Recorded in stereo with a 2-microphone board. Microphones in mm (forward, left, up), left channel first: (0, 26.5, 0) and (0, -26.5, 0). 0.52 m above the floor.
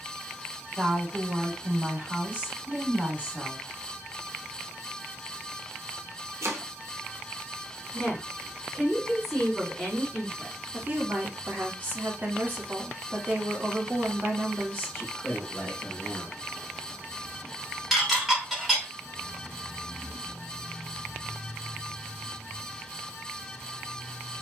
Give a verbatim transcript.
Thou who art in my house, name thyself. Now, can you conceive of any infant? A few might, perhaps, have been merciful, but they were overborne by numbers. She couldn't let them down.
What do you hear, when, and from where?
0.8 s a woman speaking: 25° right (ahead or behind), 1.6 m
6.4 s chopping: 60° right (ahead or behind), 0.5 m
7.9 s a woman speaking: centre (ahead or behind), 0.9 m
10.7 s a woman speaking: 35° right (ahead or behind), 0.8 m
14.9 s a man speaking: 10° left (ahead or behind), 1.1 m
17.9 s dishes clattering: 5° right (ahead or behind), 1.0 m